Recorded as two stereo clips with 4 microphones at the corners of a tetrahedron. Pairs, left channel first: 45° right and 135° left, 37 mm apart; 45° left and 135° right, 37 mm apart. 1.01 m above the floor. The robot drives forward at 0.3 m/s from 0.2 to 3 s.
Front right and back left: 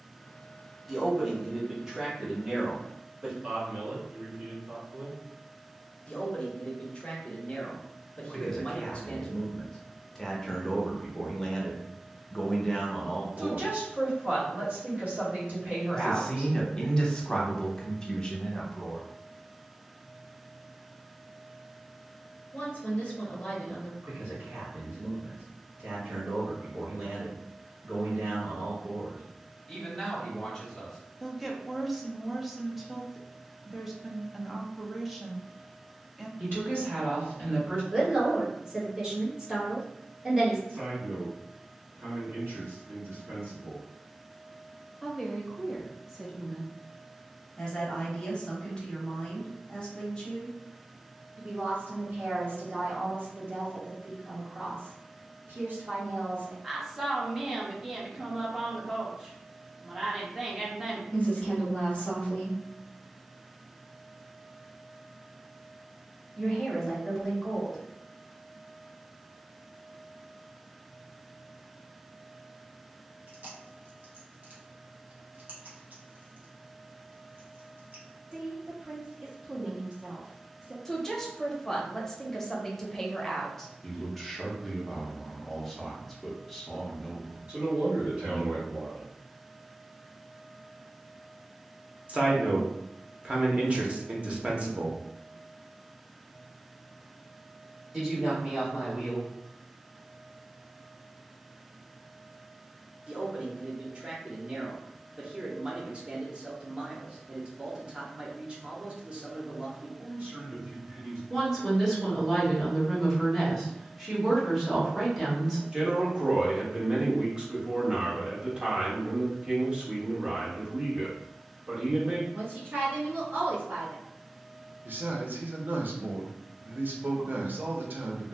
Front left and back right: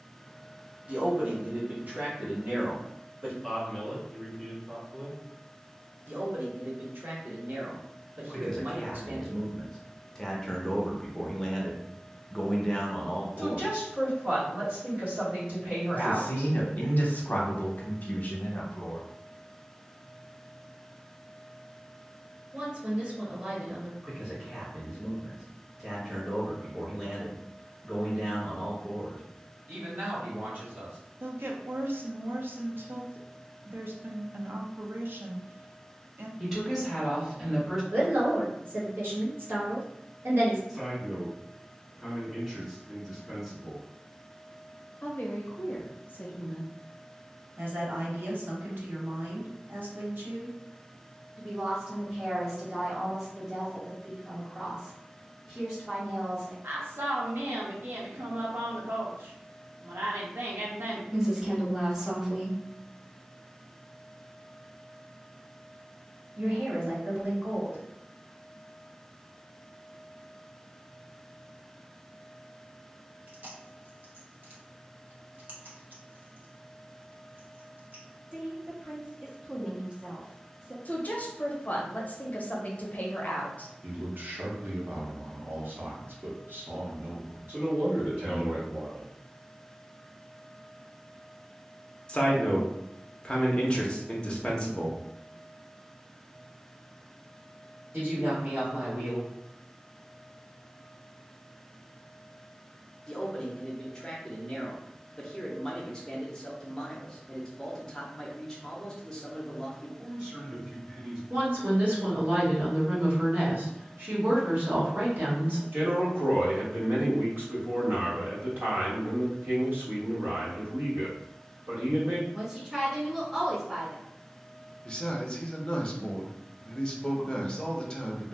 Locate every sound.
0.9 s a man speaking: 130° right, 0.9 m; by 3.3 s 160° right, 1.2 m
3.4 s a man speaking: 130° left, 0.8 m
6.1 s a man speaking: 100° right, 0.8 m
8.3 s a man speaking: 10° left, 0.6 m
13.4 s a woman speaking: straight behind, 1.6 m
15.9 s a man speaking: 25° left, 0.7 m
22.5 s a woman speaking: 80° right, 1.0 m
24.0 s a man speaking: 155° left, 1.3 m
29.7 s a man speaking: 120° right, 1.0 m
31.2 s a woman speaking: 135° right, 0.6 m
36.4 s a woman speaking: 150° left, 1.5 m
37.9 s a woman speaking: 150° right, 1.2 m
40.7 s a man speaking: 145° left, 1.5 m
45.0 s a woman speaking: 50° left, 0.8 m
47.6 s a woman speaking: 110° right, 1.0 m
51.4 s a woman speaking: 160° left, 1.6 m
56.6 s a woman speaking: 140° right, 0.8 m
61.1 s a woman speaking: 60° right, 1.0 m
66.4 s a woman speaking: 120° right, 1.1 m
73.3 s chewing: 175° right, 0.8 m
78.3 s a woman speaking: 175° right, 0.8 m
80.8 s a woman speaking: 35° left, 0.7 m
83.8 s a man speaking: 130° right, 0.8 m
87.5 s a man speaking: 160° right, 1.8 m
92.1 s a man speaking: 100° left, 0.6 m
97.9 s a man speaking: 160° right, 1.3 m
103.1 s a man speaking: 100° left, 0.7 m
110.0 s a man speaking: straight behind, 1.5 m
111.3 s a woman speaking: 135° right, 1.0 m
115.7 s a man speaking: 160° right, 1.1 m
122.3 s a woman speaking: 150° left, 1.2 m
124.8 s a man speaking: 110° left, 0.6 m